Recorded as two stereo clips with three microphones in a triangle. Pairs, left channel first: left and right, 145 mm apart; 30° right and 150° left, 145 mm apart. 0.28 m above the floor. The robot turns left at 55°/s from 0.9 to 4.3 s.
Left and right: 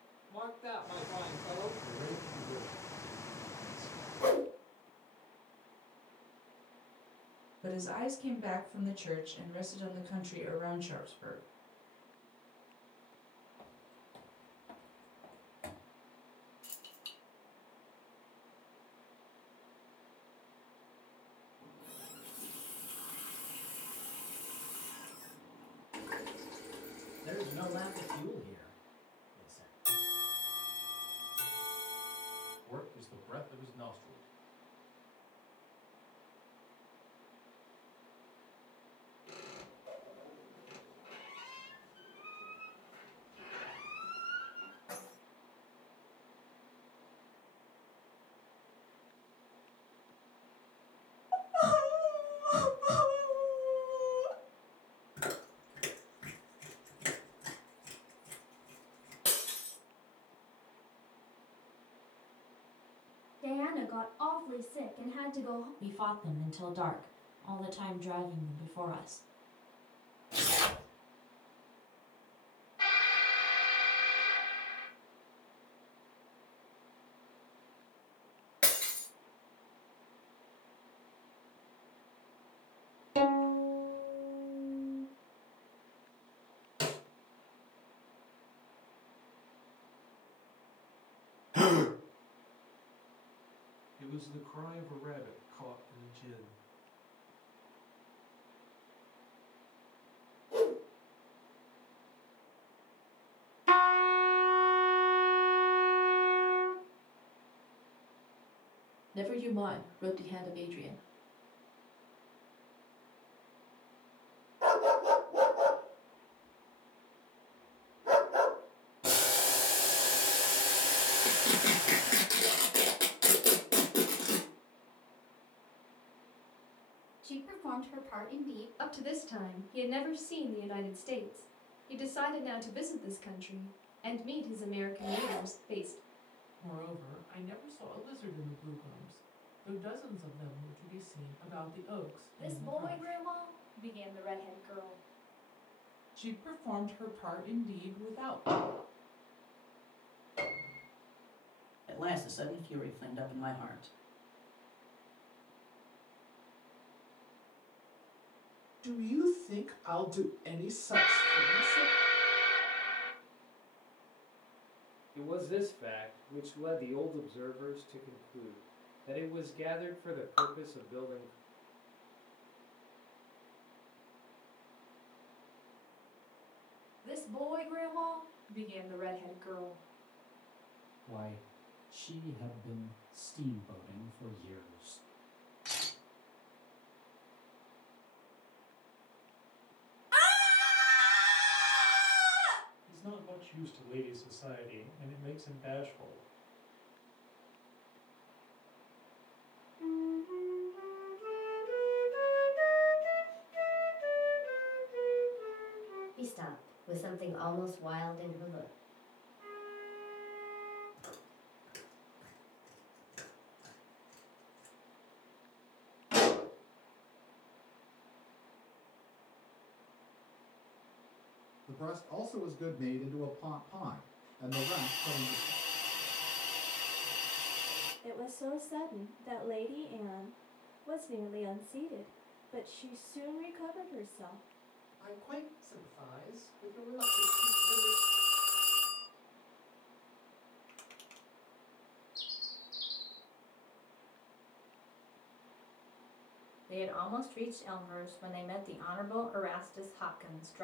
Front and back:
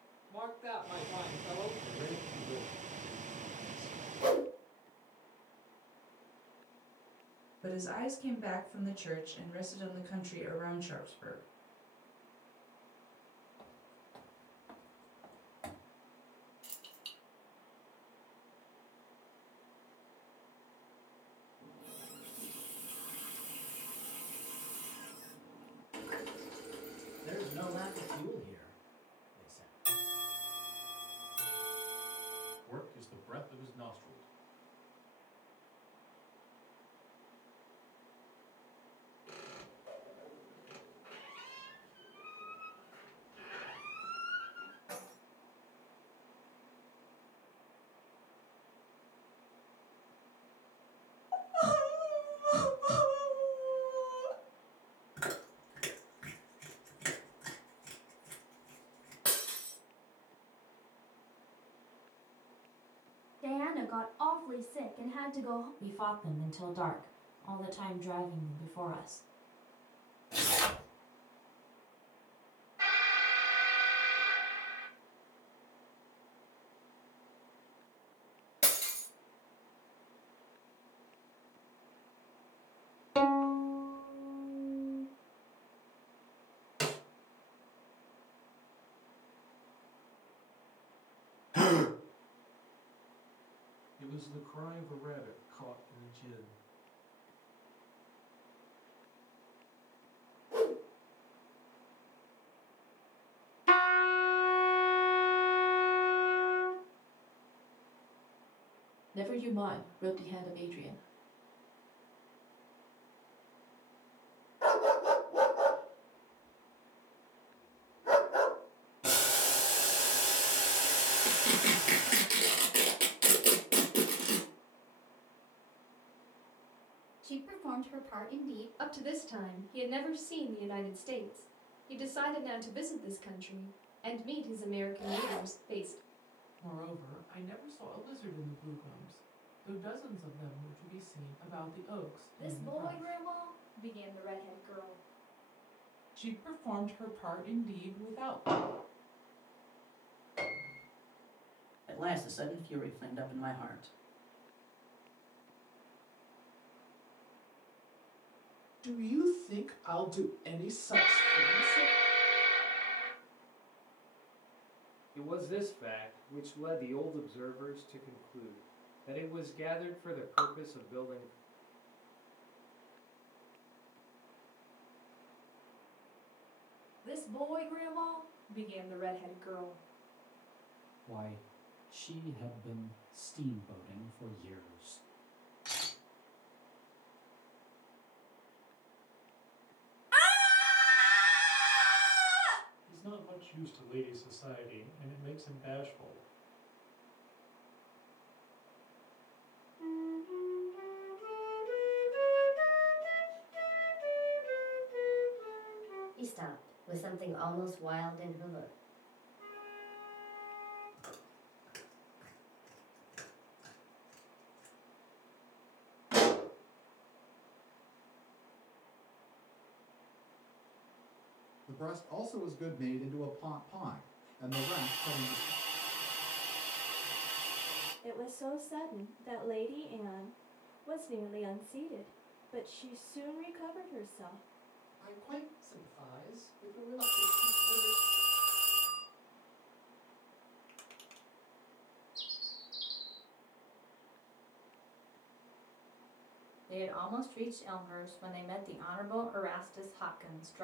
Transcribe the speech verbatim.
Mark that, my fine fellow. You're ready? You're ready. But his eyes came back from the church and rested on the country around Sharpsburg. There's no lack of fuel here, they said. Work is the breath of his nostrils. Diana got awfully sick and had to go home. We fought them until dark, all the time dragging them before us. It was the cry of a rabbit caught in a gin. Never you mind, wrote the hand of Adrian. She performed her part indeed. Up to this time, he had never seen the United States. He decided now to visit this country and meet his American neighbors based. Moreover, I never saw a lizard in the Blue Gums, though dozens of them were to be seen about the oaks. This boy, Grandma? Began the redhead girl. She performed her part indeed without. At last a sudden fury flamed up in my heart. Do you think I'll do any such thing? It was this fact which led the old observers to conclude that it was gathered for the purpose of building. This boy, Grandma? Began the redhead girl. Why, she had been steamboating for years. He's not much used to lady society, and it makes him bashful. He stopped, with something almost wild in her look. The breast also was good made into a pot pie, and the rest put into... It was so sudden that Lady Anne was nearly unseated, but she soon recovered herself. I quite sympathize with your reluctance to consider... They had almost reached Elmhurst when they met the Honorable Erastus Hopkins.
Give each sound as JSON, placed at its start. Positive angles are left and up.
{"t": 0.3, "sound": "a man speaking", "azimuth_deg": 105, "distance_m": 1.6}
{"t": 1.8, "sound": "a man speaking", "azimuth_deg": -130, "distance_m": 1.2}
{"t": 4.2, "sound": "a whoosh", "azimuth_deg": 165, "distance_m": 0.7}
{"t": 7.6, "sound": "a woman speaking", "azimuth_deg": -90, "distance_m": 1.7}
{"t": 13.6, "sound": "footsteps", "azimuth_deg": 25, "distance_m": 0.6}
{"t": 16.6, "sound": "keys jangling", "azimuth_deg": 150, "distance_m": 0.8}
{"t": 21.6, "sound": "a running tap", "azimuth_deg": 135, "distance_m": 1.0}
{"t": 25.9, "sound": "a running tap", "azimuth_deg": -15, "distance_m": 1.4}
{"t": 27.2, "sound": "a man speaking", "azimuth_deg": 80, "distance_m": 1.7}
{"t": 29.9, "sound": "a bell", "azimuth_deg": -135, "distance_m": 0.8}
{"t": 32.7, "sound": "a man speaking", "azimuth_deg": 55, "distance_m": 1.4}
{"t": 39.3, "sound": "a squeak", "azimuth_deg": 45, "distance_m": 1.1}
{"t": 44.9, "sound": "keys jangling", "azimuth_deg": 30, "distance_m": 1.4}
{"t": 51.3, "sound": "crying", "azimuth_deg": 15, "distance_m": 1.0}
{"t": 55.2, "sound": "chewing", "azimuth_deg": 55, "distance_m": 1.6}
{"t": 59.2, "sound": "breaking glass", "azimuth_deg": 50, "distance_m": 1.0}
{"t": 63.4, "sound": "a woman speaking", "azimuth_deg": 55, "distance_m": 1.6}
{"t": 65.8, "sound": "a woman speaking", "azimuth_deg": -75, "distance_m": 1.8}
{"t": 70.3, "sound": "tearing paper", "azimuth_deg": -60, "distance_m": 1.6}
{"t": 72.8, "sound": "an alarm", "azimuth_deg": 105, "distance_m": 0.6}
{"t": 78.6, "sound": "breaking glass", "azimuth_deg": 10, "distance_m": 1.0}
{"t": 83.2, "sound": "a violin", "azimuth_deg": -115, "distance_m": 0.7}
{"t": 86.8, "sound": "a snare drum", "azimuth_deg": -120, "distance_m": 0.6}
{"t": 91.5, "sound": "a gasp", "azimuth_deg": -60, "distance_m": 0.5}
{"t": 94.0, "sound": "a man speaking", "azimuth_deg": -10, "distance_m": 2.0}
{"t": 100.5, "sound": "a whoosh", "azimuth_deg": 90, "distance_m": 1.0}
{"t": 103.7, "sound": "a trumpet", "azimuth_deg": -60, "distance_m": 0.7}
{"t": 109.1, "sound": "a woman speaking", "azimuth_deg": 180, "distance_m": 0.9}
{"t": 114.6, "sound": "a dog barking", "azimuth_deg": -65, "distance_m": 0.7}
{"t": 119.0, "sound": "boiling", "azimuth_deg": -40, "distance_m": 1.1}
{"t": 121.2, "sound": "tearing paper", "azimuth_deg": 155, "distance_m": 0.9}
{"t": 127.2, "sound": "a woman speaking", "azimuth_deg": 155, "distance_m": 1.3}
{"t": 128.8, "sound": "a woman speaking", "azimuth_deg": 115, "distance_m": 1.2}
{"t": 135.0, "sound": "a zipper", "azimuth_deg": -90, "distance_m": 0.8}
{"t": 136.6, "sound": "a woman speaking", "azimuth_deg": 20, "distance_m": 1.9}
{"t": 142.4, "sound": "a woman speaking", "azimuth_deg": -5, "distance_m": 1.7}
{"t": 146.2, "sound": "a woman speaking", "azimuth_deg": -100, "distance_m": 1.2}
{"t": 148.5, "sound": "an explosion", "azimuth_deg": -70, "distance_m": 1.6}
{"t": 150.4, "sound": "a piano", "azimuth_deg": 65, "distance_m": 1.6}
{"t": 151.9, "sound": "a man speaking", "azimuth_deg": 85, "distance_m": 1.4}
{"t": 158.8, "sound": "a woman speaking", "azimuth_deg": -45, "distance_m": 1.1}
{"t": 160.9, "sound": "an alarm", "azimuth_deg": 150, "distance_m": 1.3}
{"t": 165.2, "sound": "a man speaking", "azimuth_deg": -65, "distance_m": 1.2}
{"t": 170.4, "sound": "dripping", "azimuth_deg": 75, "distance_m": 0.6}
{"t": 177.0, "sound": "a woman speaking", "azimuth_deg": -10, "distance_m": 1.5}
{"t": 181.1, "sound": "a man speaking", "azimuth_deg": 55, "distance_m": 1.3}
{"t": 185.7, "sound": "a camera shutter", "azimuth_deg": 5, "distance_m": 2.0}
{"t": 190.1, "sound": "a scream", "azimuth_deg": -80, "distance_m": 0.9}
{"t": 192.9, "sound": "a man speaking", "azimuth_deg": 0, "distance_m": 1.9}
{"t": 199.8, "sound": "a flute", "azimuth_deg": -20, "distance_m": 1.8}
{"t": 206.2, "sound": "a woman speaking", "azimuth_deg": 115, "distance_m": 1.4}
{"t": 209.4, "sound": "a flute", "azimuth_deg": -5, "distance_m": 1.5}
{"t": 211.0, "sound": "chewing", "azimuth_deg": 55, "distance_m": 1.3}
{"t": 216.1, "sound": "a pop", "azimuth_deg": 85, "distance_m": 1.3}
{"t": 221.7, "sound": "a man speaking", "azimuth_deg": 60, "distance_m": 1.4}
{"t": 224.5, "sound": "a hiss", "azimuth_deg": 35, "distance_m": 1.8}
{"t": 228.0, "sound": "a woman speaking", "azimuth_deg": -145, "distance_m": 1.1}
{"t": 235.0, "sound": "a man speaking", "azimuth_deg": 10, "distance_m": 1.8}
{"t": 237.0, "sound": "a phone ringing", "azimuth_deg": 5, "distance_m": 1.7}
{"t": 240.7, "sound": "tapping", "azimuth_deg": 110, "distance_m": 0.8}
{"t": 242.2, "sound": "a bird", "azimuth_deg": 75, "distance_m": 0.7}
{"t": 246.7, "sound": "a woman speaking", "azimuth_deg": 140, "distance_m": 0.9}